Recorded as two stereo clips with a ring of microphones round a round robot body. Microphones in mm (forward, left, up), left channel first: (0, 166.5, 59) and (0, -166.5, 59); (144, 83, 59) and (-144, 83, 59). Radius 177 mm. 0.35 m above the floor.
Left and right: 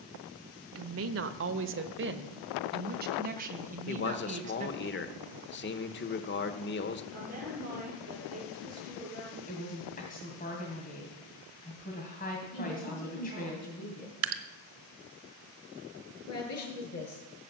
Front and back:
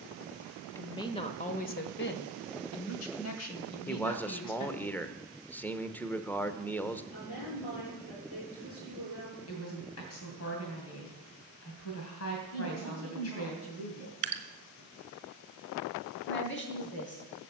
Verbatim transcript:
and may not always have been, in which connection he He may was not a be small expected. eater, seeming to regard meals. A man of mine uh, paid two silver It was an garters. excellent bargain he made. I put a high He price on the wanted me not betrayal. to leave him. My ambition was this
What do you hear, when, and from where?
0.8 s a woman speaking: 80° right, 1.0 m; by 4.9 s 20° right, 2.5 m
3.9 s a man speaking: 80° left, 1.0 m
7.1 s a woman speaking: 25° right, 7.5 m
9.5 s a woman speaking: 25° left, 2.5 m
12.5 s a woman speaking: 35° left, 4.5 m
14.2 s dripping: 120° right, 1.4 m
16.3 s a woman speaking: 45° left, 5.5 m